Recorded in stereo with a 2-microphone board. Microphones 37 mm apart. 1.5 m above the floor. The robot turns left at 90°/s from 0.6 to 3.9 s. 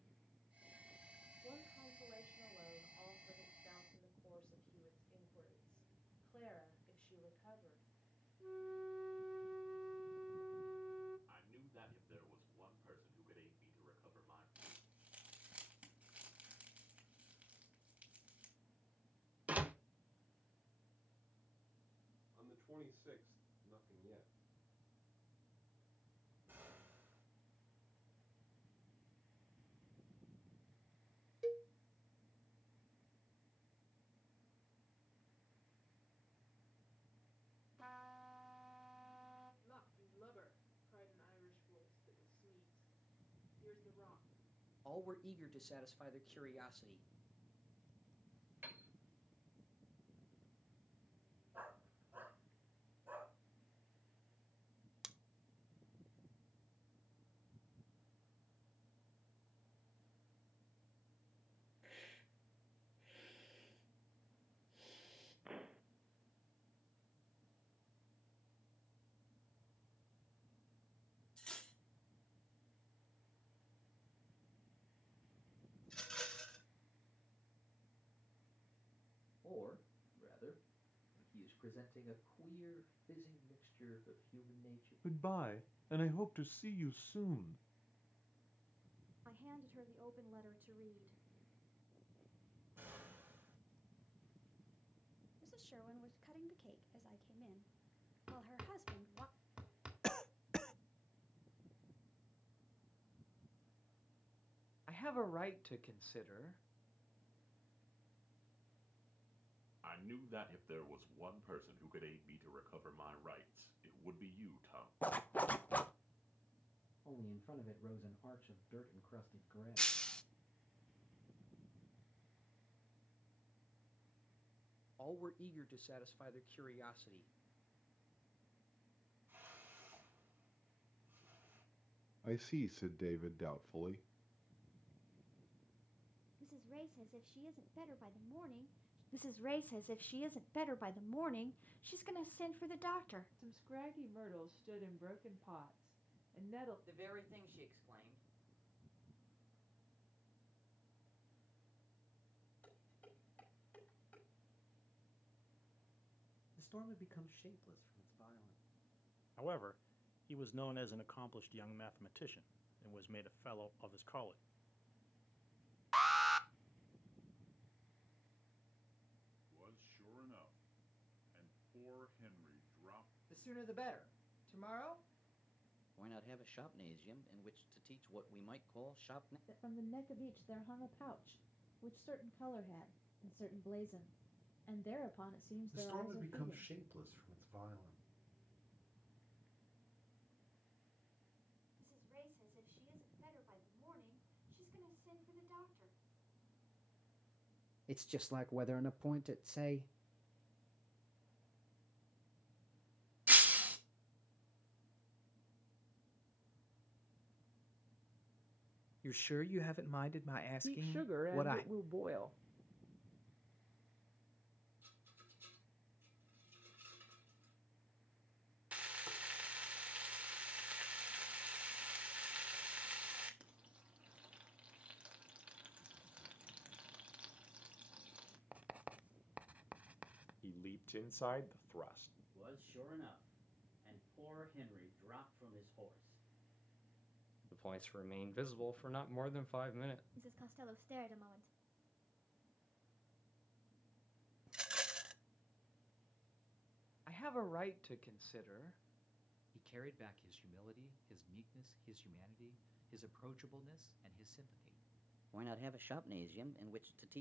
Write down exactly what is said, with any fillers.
One consolation alone offered itself in the course of Hewitt's inquiries. Clara, if she recovered. I knew that if there was one person who could aid me to recover my... On the twenty-sixth, nothing yet. Not blubber, cried an Irish voice that was sweet. Here's the rock. All were eager to satisfy their curiosity. Or, rather, he is presenting a queer, fizzing mixture of human nature. Goodbye, and I hope to see you soon. I handed her the open letter to read. Missus Sherwin was cutting the cake as I came in, while her husband walked... I have a right to consider... I knew that if there was one person who could aid me to recover my rights, it would be you, Tom. Only in front of it rose an arch of dirt-encrusted grass. All were eager to satisfy their curiosity. I see, said David doubtfully. Missus Ray says if she isn't better by the morning... Missus Ray says if she isn't better by the morning, she's going to send for the doctor. Some scraggy myrtles stood in broken pots, and nettle... The very thing, she exclaimed. The storm had become shapeless from its violence. However, he was known as an accomplished young mathematician, and was made a fellow of his college. Was sure enough, and poor Henry dropped... The sooner the better. Tomorrow? Why not have a shopnasium in which to teach what we might call shop... From the neck of each there hung a pouch, which certain color had, and certain blazon, and thereupon it seems the storm had become feeding. Shapeless from its violence. Missus Ray says if she isn't better by the morning, she's going to send for the doctor. It's just like weather on a point at, say... You're sure you haven't minded my asking Heat sugar and what I... it will boil. He leaped inside the thrust. Was sure enough, and poor Henry dropped from his horse. The points remained visible for not more than five minutes. Missus Costello stared a moment. I have a right to consider. He carried back his humility, his meekness, his humanity, his approachableness, and his sympathy. Why not have a shopnasium in which to teach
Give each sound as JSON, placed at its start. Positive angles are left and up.
{"t": 1.4, "sound": "a woman speaking", "azimuth_deg": 5, "distance_m": 4.0}
{"t": 8.4, "sound": "a flute", "side_deg": -5, "distance_m": 0.9}
{"t": 11.3, "sound": "a man speaking", "side_deg": -70, "distance_m": 5.5}
{"t": 14.6, "sound": "crumpling", "side_deg": -45, "distance_m": 3.0}
{"t": 19.5, "sound": "a door slam", "side_deg": -45, "distance_m": 1.1}
{"t": 22.3, "sound": "a man speaking", "side_deg": -85, "distance_m": 4.0}
{"t": 26.5, "sound": "an explosion", "side_deg": -65, "distance_m": 4.5}
{"t": 31.4, "sound": "a cowbell", "side_deg": -10, "distance_m": 0.6}
{"t": 37.8, "sound": "a trumpet", "side_deg": -10, "distance_m": 2.5}
{"t": 39.6, "sound": "a woman speaking", "side_deg": 40, "distance_m": 4.5}
{"t": 44.9, "sound": "a man speaking", "side_deg": 5, "distance_m": 1.9}
{"t": 48.6, "sound": "a piano", "side_deg": -75, "distance_m": 7.0}
{"t": 51.5, "sound": "a dog barking", "side_deg": -65, "distance_m": 6.5}
{"t": 55.0, "sound": "scissors", "side_deg": -20, "distance_m": 0.8}
{"t": 61.8, "sound": "a hiss", "side_deg": 0, "distance_m": 2.5}
{"t": 65.5, "sound": "a pop", "side_deg": -20, "distance_m": 0.7}
{"t": 71.4, "sound": "cutlery clinking", "side_deg": 25, "distance_m": 2.0}
{"t": 75.8, "sound": "a rattle", "side_deg": 20, "distance_m": 3.5}
{"t": 79.4, "sound": "a man speaking", "side_deg": 85, "distance_m": 2.5}
{"t": 85.0, "sound": "a man speaking", "side_deg": 60, "distance_m": 0.7}
{"t": 89.2, "sound": "a woman speaking", "side_deg": -55, "distance_m": 2.0}
{"t": 92.8, "sound": "an explosion", "side_deg": -80, "distance_m": 5.5}
{"t": 95.4, "sound": "a woman speaking", "side_deg": 0, "distance_m": 1.4}
{"t": 98.3, "sound": "hammering", "side_deg": -30, "distance_m": 3.0}
{"t": 100.0, "sound": "a cough", "side_deg": 15, "distance_m": 0.5}
{"t": 104.9, "sound": "a man speaking", "side_deg": 40, "distance_m": 1.3}
{"t": 109.8, "sound": "a man speaking", "side_deg": -85, "distance_m": 2.5}
{"t": 115.0, "sound": "a zipper", "side_deg": 50, "distance_m": 1.1}
{"t": 117.0, "sound": "a man speaking", "side_deg": 85, "distance_m": 2.5}
{"t": 119.8, "sound": "breaking glass", "side_deg": 25, "distance_m": 0.7}
{"t": 125.0, "sound": "a man speaking", "side_deg": 35, "distance_m": 0.9}
{"t": 129.3, "sound": "a whoosh", "side_deg": -70, "distance_m": 6.5}
{"t": 132.2, "sound": "a man speaking", "side_deg": 0, "distance_m": 0.6}
{"t": 136.4, "sound": "a woman speaking", "side_deg": -20, "distance_m": 0.9}
{"t": 139.1, "sound": "a woman speaking", "side_deg": 55, "distance_m": 1.2}
{"t": 143.4, "sound": "a woman speaking", "side_deg": -25, "distance_m": 1.1}
{"t": 146.9, "sound": "a woman speaking", "side_deg": -85, "distance_m": 4.0}
{"t": 152.6, "sound": "dishes clattering", "side_deg": 45, "distance_m": 5.5}
{"t": 156.6, "sound": "a man speaking", "side_deg": 80, "distance_m": 1.9}
{"t": 159.4, "sound": "a man speaking", "side_deg": 85, "distance_m": 0.5}
{"t": 165.9, "sound": "an alarm", "side_deg": 0, "distance_m": 0.7}
{"t": 169.3, "sound": "a man speaking", "side_deg": -75, "distance_m": 2.5}
{"t": 173.3, "sound": "a woman speaking", "side_deg": 40, "distance_m": 2.5}
{"t": 176.0, "sound": "a man speaking", "side_deg": 35, "distance_m": 1.0}
{"t": 179.5, "sound": "a woman speaking", "side_deg": 65, "distance_m": 1.1}
{"t": 185.7, "sound": "a man speaking", "side_deg": -80, "distance_m": 5.5}
{"t": 191.8, "sound": "a woman speaking", "side_deg": -70, "distance_m": 6.5}
{"t": 197.9, "sound": "a man speaking", "side_deg": -30, "distance_m": 0.6}
{"t": 203.3, "sound": "breaking glass", "side_deg": -50, "distance_m": 1.3}
{"t": 209.0, "sound": "a man speaking", "side_deg": 85, "distance_m": 0.6}
{"t": 210.6, "sound": "a woman speaking", "side_deg": -55, "distance_m": 0.6}
{"t": 214.8, "sound": "a rattle", "side_deg": -85, "distance_m": 6.0}
{"t": 218.7, "sound": "frying", "side_deg": -45, "distance_m": 2.0}
{"t": 223.4, "sound": "frying", "side_deg": -40, "distance_m": 1.9}
{"t": 228.5, "sound": "writing", "side_deg": -40, "distance_m": 0.6}
{"t": 230.4, "sound": "a man speaking", "side_deg": 85, "distance_m": 1.0}
{"t": 232.2, "sound": "a man speaking", "side_deg": -65, "distance_m": 4.0}
{"t": 237.5, "sound": "a man speaking", "side_deg": 35, "distance_m": 1.1}
{"t": 240.2, "sound": "a woman speaking", "side_deg": -75, "distance_m": 1.7}
{"t": 244.5, "sound": "a rattle", "side_deg": -25, "distance_m": 0.6}
{"t": 247.1, "sound": "a man speaking", "side_deg": 40, "distance_m": 1.0}
{"t": 249.5, "sound": "a man speaking", "side_deg": -25, "distance_m": 1.2}
{"t": 255.3, "sound": "a man speaking", "side_deg": -65, "distance_m": 0.6}